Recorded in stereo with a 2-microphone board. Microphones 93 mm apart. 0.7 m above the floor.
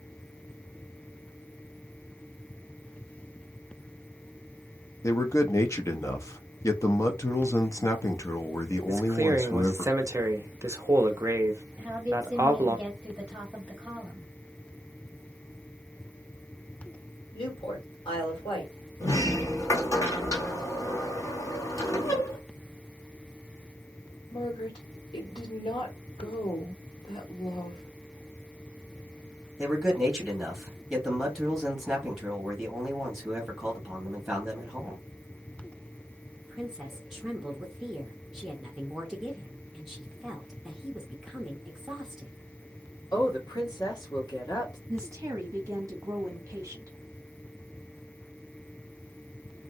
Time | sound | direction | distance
5.0 | a man speaking | 30° left (ahead or behind) | 0.6 m
8.9 | a man speaking | 30° right (ahead or behind) | 0.6 m
11.8 | a woman speaking | 15° right (ahead or behind) | 0.8 m
17.3 | a woman speaking | 65° left (ahead or behind) | 1.9 m
19.0 | a sliding door | 30° left (ahead or behind) | 0.8 m
24.3 | a woman speaking | 60° left (ahead or behind) | 1.8 m
29.6 | a man speaking | 5° right (ahead or behind) | 1.4 m
36.4 | a woman speaking | 5° right (ahead or behind) | 0.8 m
43.1 | a woman speaking | 45° left (ahead or behind) | 1.4 m
44.9 | a woman speaking | 30° right (ahead or behind) | 0.9 m